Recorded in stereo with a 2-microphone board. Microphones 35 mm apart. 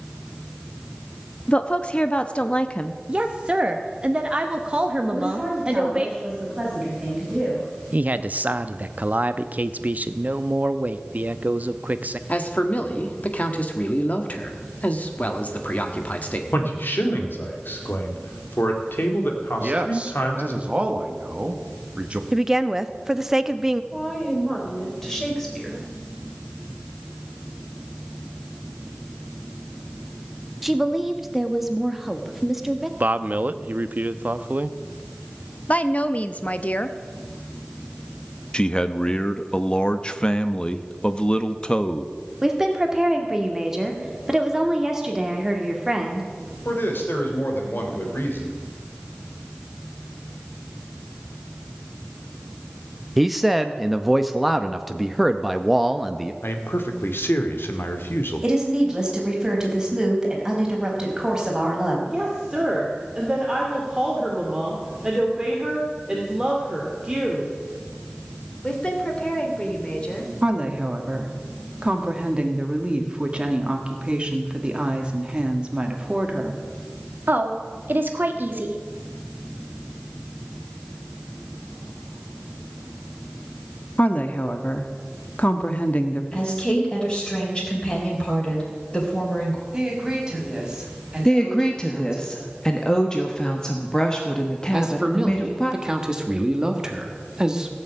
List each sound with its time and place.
1.5 s a woman speaking: 30° left (ahead or behind), 0.8 m
3.1 s a woman speaking: 30° right (ahead or behind), 0.8 m
5.1 s a woman speaking: 20° right (ahead or behind), 4 m
7.9 s a man speaking: 45° right (ahead or behind), 0.6 m
12.3 s a man speaking: 40° left (ahead or behind), 1.5 m
16.5 s a man speaking: 65° left (ahead or behind), 2.5 m
19.6 s a man speaking: 35° right (ahead or behind), 1.1 m
22.3 s a woman speaking: 15° right (ahead or behind), 0.6 m
23.9 s a woman speaking: 10° left (ahead or behind), 3.5 m
30.6 s a woman speaking: 10° right (ahead or behind), 1.2 m
33.0 s a man speaking: 50° right (ahead or behind), 0.6 m
35.7 s a woman speaking: 35° left (ahead or behind), 0.7 m
38.5 s a man speaking: 25° left (ahead or behind), 0.7 m
42.4 s a woman speaking: 15° right (ahead or behind), 2 m
46.6 s a man speaking: 65° left (ahead or behind), 3 m
53.2 s a man speaking: 5° right (ahead or behind), 0.6 m
56.4 s a man speaking: 75° left (ahead or behind), 1.5 m
58.4 s a woman speaking: 15° right (ahead or behind), 4 m
62.1 s a woman speaking: 15° right (ahead or behind), 2 m
68.6 s a woman speaking: 25° left (ahead or behind), 2.5 m
70.4 s a woman speaking: 30° right (ahead or behind), 1.8 m
77.3 s a woman speaking: 60° right (ahead or behind), 1.6 m
84.0 s a woman speaking: 40° left (ahead or behind), 1.1 m
86.3 s a woman speaking: 30° left (ahead or behind), 3.5 m
89.7 s a woman speaking: 15° right (ahead or behind), 4.5 m
91.2 s a woman speaking: 15° left (ahead or behind), 1.2 m
94.7 s a man speaking: 20° right (ahead or behind), 1.4 m